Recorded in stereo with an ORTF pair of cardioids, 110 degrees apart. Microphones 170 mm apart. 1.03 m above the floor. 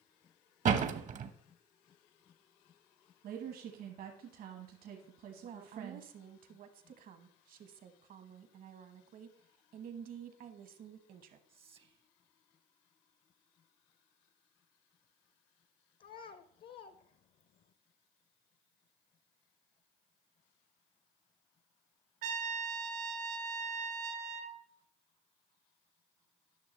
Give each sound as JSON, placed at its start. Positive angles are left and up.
{"t": 0.7, "sound": "a door slam", "azimuth_deg": -45, "distance_m": 0.9}
{"t": 3.2, "sound": "a woman speaking", "azimuth_deg": -65, "distance_m": 1.4}
{"t": 5.4, "sound": "a woman speaking", "azimuth_deg": -60, "distance_m": 1.2}
{"t": 11.5, "sound": "whispering", "azimuth_deg": -35, "distance_m": 0.7}
{"t": 16.0, "sound": "a child speaking", "azimuth_deg": 55, "distance_m": 0.6}
{"t": 22.2, "sound": "a trumpet", "azimuth_deg": -60, "distance_m": 1.5}